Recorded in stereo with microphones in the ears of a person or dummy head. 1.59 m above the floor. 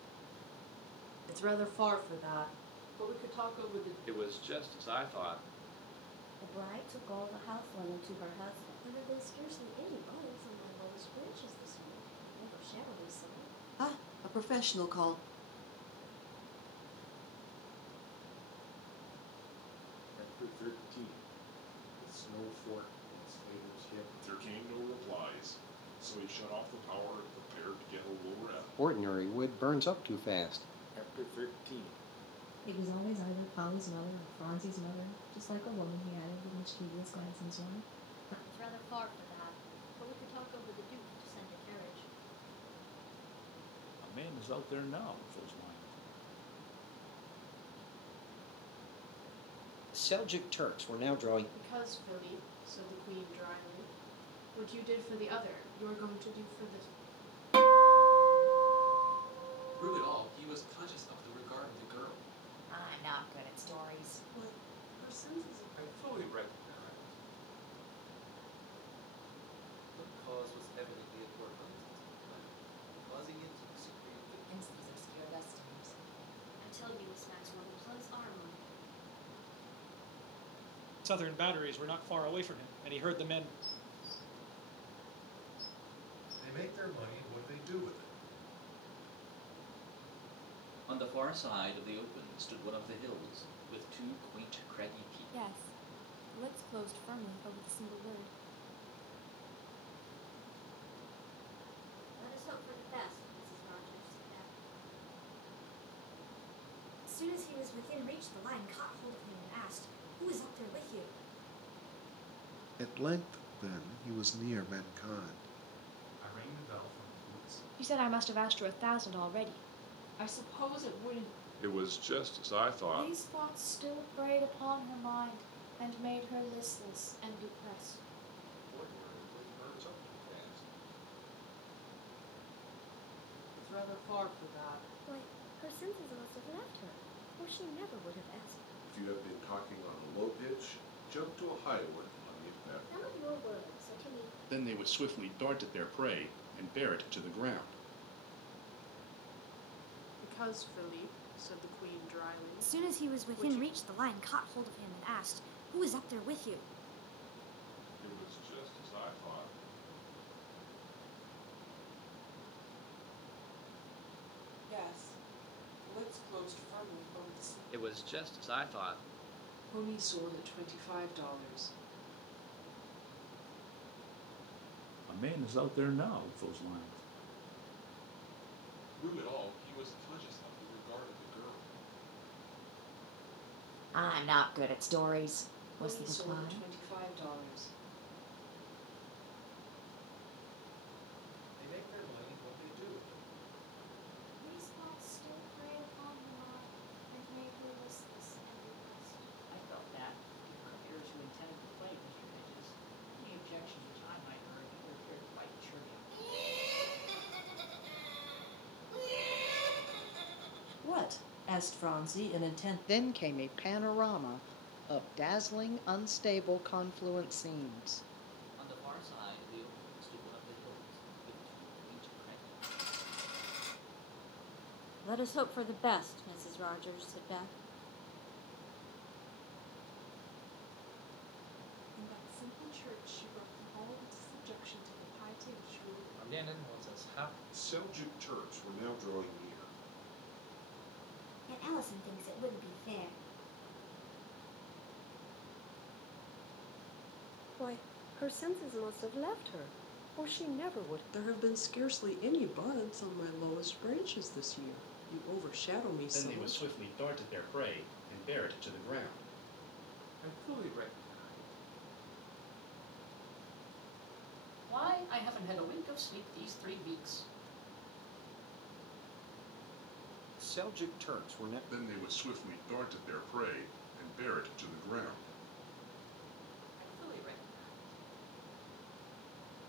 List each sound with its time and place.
1.3 s a woman speaking: 75° right (ahead or behind), 0.7 m; by 3.9 s 40° right (ahead or behind), 1.9 m
4.0 s a man speaking: 10° right (ahead or behind), 1.2 m
6.4 s a woman speaking: 15° right (ahead or behind), 1.3 m
8.8 s a woman speaking: 85° right, 2 m
13.8 s a woman speaking: 65° left (ahead or behind), 0.9 m
20.2 s a man speaking: 55° left (ahead or behind), 0.9 m
24.1 s a man speaking: 45° right (ahead or behind), 2 m
28.8 s a man speaking: 25° left (ahead or behind), 0.6 m
30.9 s a man speaking: 15° left (ahead or behind), 1.1 m
32.6 s a woman speaking: 35° left (ahead or behind), 1.1 m
38.5 s a woman speaking: 40° left (ahead or behind), 1.5 m
44.0 s a man speaking: 40° left (ahead or behind), 0.6 m
49.9 s a man speaking: 40° left (ahead or behind), 0.8 m
51.5 s a woman speaking: 80° right, 1.9 m
57.5 s a guitar: 30° right (ahead or behind), 1.0 m
59.8 s a man speaking: 85° right, 3 m
62.7 s a woman speaking: 15° right (ahead or behind), 1.5 m
64.3 s a woman speaking: 80° left, 3 m
65.8 s a man speaking: 80° right, 2.5 m
70.0 s a man speaking: 55° right (ahead or behind), 2.5 m
74.5 s a woman speaking: 70° right (ahead or behind), 3 m
76.6 s a woman speaking: 55° left (ahead or behind), 3 m
81.0 s a man speaking: 40° right (ahead or behind), 0.9 m
83.6 s dishes clattering: 40° left (ahead or behind), 2 m
86.4 s a man speaking: 85° right, 3 m
90.9 s a man speaking: 70° right (ahead or behind), 1.6 m
95.3 s a woman speaking: 30° right (ahead or behind), 0.6 m
102.2 s a woman speaking: 35° right (ahead or behind), 2.5 m
107.1 s a woman speaking: 70° right (ahead or behind), 2.5 m
112.8 s a man speaking: 10° right (ahead or behind), 0.7 m
116.2 s a man speaking: 85° right, 3.5 m
117.8 s a woman speaking: 35° right (ahead or behind), 1.0 m
120.2 s a woman speaking: 55° left (ahead or behind), 1.5 m
121.6 s a man speaking: 20° right (ahead or behind), 0.7 m
122.9 s a woman speaking: 45° right (ahead or behind), 2 m
128.7 s a man speaking: 35° right (ahead or behind), 3 m
133.6 s a woman speaking: 70° left (ahead or behind), 0.9 m
135.1 s a woman speaking: 15° left (ahead or behind), 0.9 m
138.9 s a man speaking: 65° left (ahead or behind), 1.8 m
142.9 s a woman speaking: 80° left, 3 m
144.5 s a man speaking: 40° right (ahead or behind), 1.2 m
150.2 s a woman speaking: 65° left (ahead or behind), 0.7 m
152.6 s a woman speaking: 65° right (ahead or behind), 0.6 m
158.0 s a man speaking: 35° left (ahead or behind), 2.5 m
164.7 s a woman speaking: 40° right (ahead or behind), 3.5 m
167.7 s a man speaking: centre (ahead or behind), 0.6 m
169.7 s a woman speaking: 85° right, 2.5 m
175.1 s a man speaking: 75° right (ahead or behind), 0.6 m
179.0 s a man speaking: 40° left (ahead or behind), 2.5 m
183.9 s a woman speaking: 60° right (ahead or behind), 0.5 m
185.8 s a woman speaking: 45° right (ahead or behind), 2.5 m
191.6 s a man speaking: 40° right (ahead or behind), 3 m
194.4 s a woman speaking: 65° right (ahead or behind), 1.9 m
199.5 s a man speaking: 60° left (ahead or behind), 3 m
206.1 s laughter: 85° right, 2.5 m
210.8 s a woman speaking: 45° left (ahead or behind), 1.1 m
212.9 s a woman speaking: 50° left (ahead or behind), 0.5 m
218.6 s a man speaking: 35° right (ahead or behind), 1.4 m
222.6 s a dropped coin: 40° left (ahead or behind), 1.2 m
225.1 s a woman speaking: 25° left (ahead or behind), 0.6 m
232.0 s a woman speaking: 85° right, 2.5 m
236.2 s a man speaking: 20° right (ahead or behind), 1.4 m
237.5 s a man speaking: 85° right, 2.5 m
241.5 s a woman speaking: 50° left (ahead or behind), 1.2 m
247.6 s a woman speaking: 10° left (ahead or behind), 0.5 m
251.1 s a woman speaking: 75° left (ahead or behind), 0.9 m
256.1 s a man speaking: 40° left (ahead or behind), 2.5 m
260.2 s a man speaking: 75° right (ahead or behind), 1.2 m
264.7 s a man speaking: 85° right, 3 m
270.4 s a man speaking: 35° right (ahead or behind), 0.7 m
271.7 s a man speaking: 75° right (ahead or behind), 2.5 m
276.8 s a man speaking: 80° right, 2.5 m